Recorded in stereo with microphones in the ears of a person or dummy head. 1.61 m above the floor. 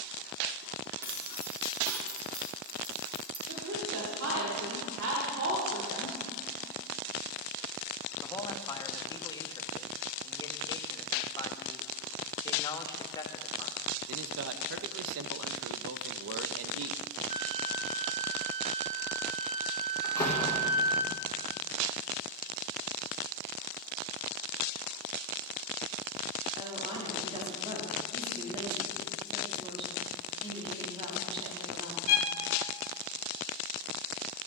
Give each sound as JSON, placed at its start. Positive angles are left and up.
{"t": 1.0, "sound": "keys jangling", "side_deg": -10, "distance_m": 3.0}
{"t": 3.5, "sound": "a woman speaking", "side_deg": -70, "distance_m": 2.5}
{"t": 8.2, "sound": "a man speaking", "side_deg": 20, "distance_m": 1.2}
{"t": 14.1, "sound": "a man speaking", "side_deg": -65, "distance_m": 0.7}
{"t": 17.3, "sound": "a flute", "side_deg": -35, "distance_m": 0.6}
{"t": 20.0, "sound": "a door slam", "side_deg": 15, "distance_m": 2.5}
{"t": 26.6, "sound": "a woman speaking", "side_deg": -25, "distance_m": 5.0}
{"t": 32.1, "sound": "a violin", "side_deg": 50, "distance_m": 1.1}